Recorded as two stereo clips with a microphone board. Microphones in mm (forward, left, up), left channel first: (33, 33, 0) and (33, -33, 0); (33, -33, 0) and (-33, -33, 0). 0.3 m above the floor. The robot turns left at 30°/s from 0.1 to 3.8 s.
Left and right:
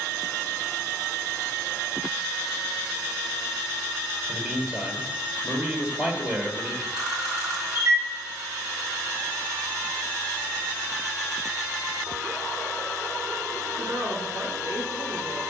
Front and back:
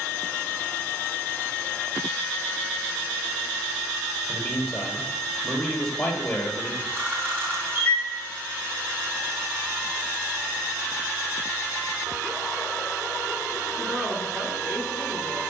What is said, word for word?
In the meantime, Marie was quite aware that it The girl was quite safe. What do you think?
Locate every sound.
4.3 s a man speaking: 70° right, 1.6 m
7.0 s a camera shutter: 125° right, 3 m
13.8 s a woman speaking: 100° right, 3.5 m